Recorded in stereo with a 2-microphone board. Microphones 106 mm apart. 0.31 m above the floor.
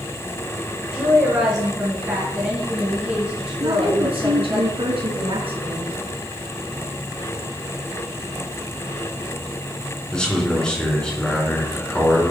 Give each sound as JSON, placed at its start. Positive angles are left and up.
{"t": 0.9, "sound": "a woman speaking", "side_deg": -20, "distance_m": 3.0}
{"t": 3.6, "sound": "a woman speaking", "side_deg": -60, "distance_m": 3.0}
{"t": 10.1, "sound": "a man speaking", "side_deg": 10, "distance_m": 3.5}